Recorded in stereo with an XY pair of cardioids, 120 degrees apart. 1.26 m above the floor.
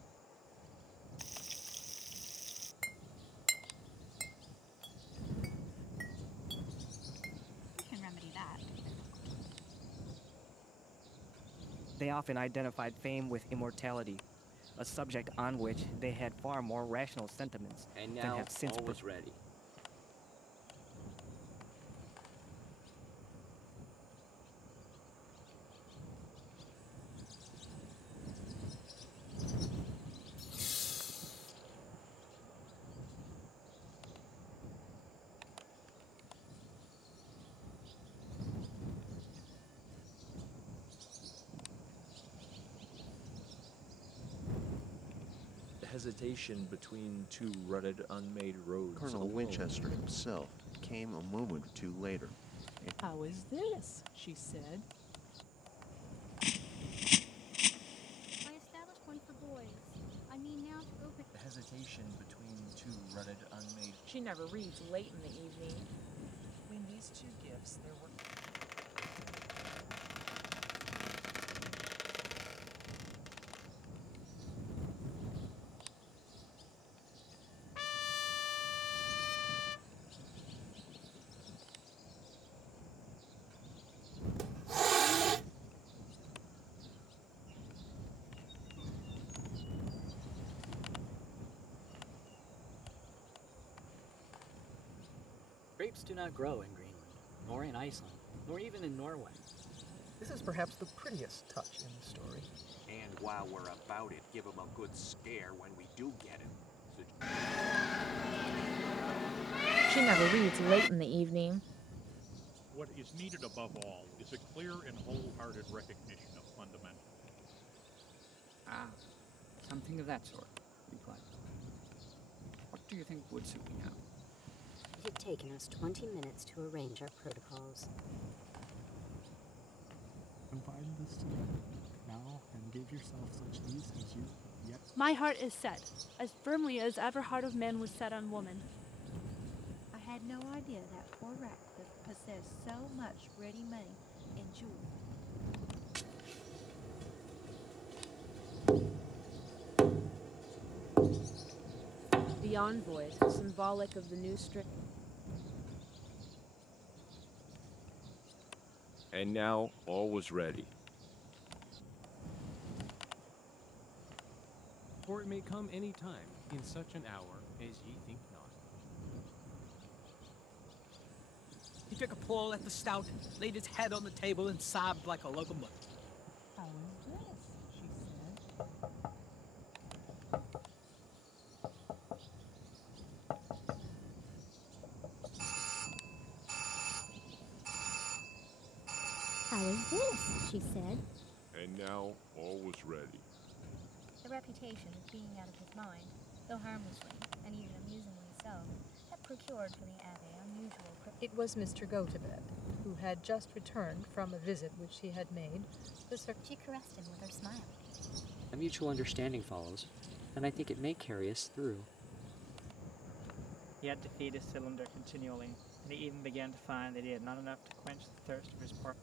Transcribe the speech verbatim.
They often identified fame with immortality, a subject on which they had far more rational sentiments and now than have since all was ready. Hesitation between two rutted, unmade roads. Colonel alone. Winchester himself came a moment or two later. How is this? She said. I established one for boys. I mean now to open. The hesitation between two rutted, unmade. She never reads late in the evening. Between these two gifts, there were. Grapes do not grow in Greenland, nor in Iceland, nor even in Norway. This is perhaps the prettiest touch in the story. And while we're about it, give him a good scare when we do get him. She never reads late in the evening. What is needed above all is a clear and wholehearted recognition of fundamentals. Ah, something of that sort, replied. What do you think would suit me now? It had taken us twenty minutes to arrange our protocols. Confide this to me now and give yourself such ease as you yet. My heart is set, as firmly as ever heart of man was set on woman. I had no idea that poor Ratcliffe possessed so much ready money and jewels. The envoys, symbolic of the new strength. And now all was ready. For it may come any time, in such an hour as ye think not. He took a pull at the stout, laid his head on the table, and sobbed like a locomotive. How is this? She said. How is this? She said. And now all was ready. The reputation of being out of his mind, though harmlessly, and even amusingly so, had procured for the Abbé unusual... It was Mister Gotobed, who had just returned from a visit which he had made. The sir- she caressed him with her smile. A mutual understanding follows, and I think it may carry us through. He had to feed his cylinder continually, and he even began to find that he had not enough to quench the thirst of his partner.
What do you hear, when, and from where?
1.2 s frying: 10° right
2.8 s a clink: 10° right
7.8 s a woman speaking: 70° left
12.0 s a man speaking: 15° right
17.9 s a man speaking: 50° right
30.4 s laughter: 45° left
45.8 s a man speaking: 50° right
49.0 s a man speaking: straight ahead
53.0 s a woman speaking: 40° left
56.4 s a bird: 55° left
58.4 s a woman speaking: 45° left
61.3 s a man speaking: 40° right
64.1 s a woman speaking: 40° right
66.7 s a woman speaking: 45° right
68.2 s a squeak: 10° left
77.8 s a trumpet: 60° left
84.4 s a hiss: 45° right
87.8 s a bird: 10° left
95.8 s a man speaking: 45° right
100.2 s a man speaking: 15° right
102.9 s a man speaking: 60° left
107.2 s a bird: 30° left
109.9 s a woman speaking: 45° right
112.7 s a man speaking: 20° right
118.7 s a man speaking: 60° right
125.0 s a woman speaking: 20° left
130.5 s a man speaking: 20° right
135.0 s a woman speaking: 25° left
139.9 s a woman speaking: 35° left
145.9 s tapping: 25° right
152.4 s a woman speaking: 20° right
159.1 s a man speaking: 20° left
165.1 s a man speaking: 25° left
171.9 s a man speaking: 45° left
176.6 s a woman speaking: 65° left
178.6 s knocking: 70° left
185.4 s a doorbell: 45° right
189.5 s a woman speaking: 30° left
191.5 s a man speaking: 70° right
194.2 s a woman speaking: 30° right
201.2 s a woman speaking: 40° left
206.4 s a woman speaking: 40° right
208.5 s a man speaking: straight ahead
213.8 s a man speaking: 65° right